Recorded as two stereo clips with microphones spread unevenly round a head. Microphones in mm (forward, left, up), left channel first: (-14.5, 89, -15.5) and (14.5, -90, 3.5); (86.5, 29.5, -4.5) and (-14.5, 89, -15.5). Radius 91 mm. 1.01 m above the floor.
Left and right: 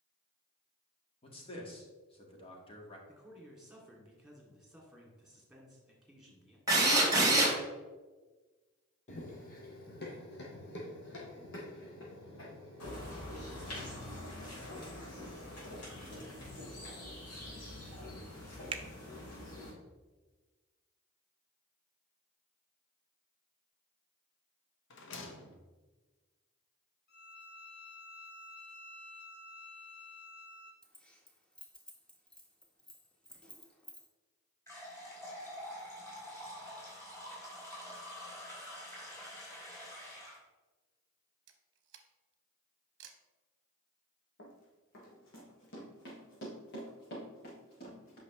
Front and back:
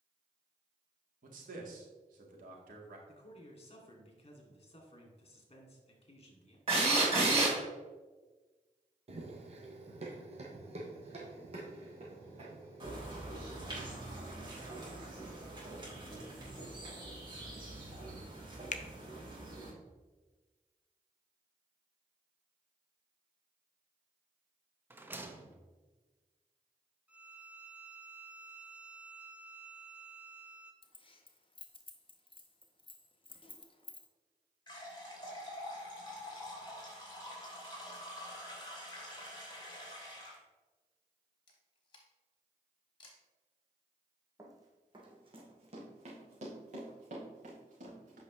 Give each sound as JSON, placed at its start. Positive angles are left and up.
{"t": 1.2, "sound": "a man speaking", "azimuth_deg": 160, "distance_m": 1.7}
{"t": 3.1, "sound": "a man speaking", "azimuth_deg": 5, "distance_m": 2.0}
{"t": 6.7, "sound": "a drill", "azimuth_deg": -155, "distance_m": 2.0}
{"t": 9.1, "sound": "running footsteps", "azimuth_deg": 145, "distance_m": 1.5}
{"t": 12.8, "sound": "a bird", "azimuth_deg": 100, "distance_m": 3.5}
{"t": 18.7, "sound": "a finger snap", "azimuth_deg": -20, "distance_m": 0.6}
{"t": 24.9, "sound": "a rattle", "azimuth_deg": 80, "distance_m": 0.9}
{"t": 27.1, "sound": "a violin", "azimuth_deg": 70, "distance_m": 1.2}
{"t": 30.8, "sound": "keys jangling", "azimuth_deg": 15, "distance_m": 1.0}
{"t": 34.7, "sound": "a running tap", "azimuth_deg": 20, "distance_m": 3.0}
{"t": 41.5, "sound": "a camera shutter", "azimuth_deg": -85, "distance_m": 0.8}
{"t": 44.4, "sound": "running footsteps", "azimuth_deg": 85, "distance_m": 2.0}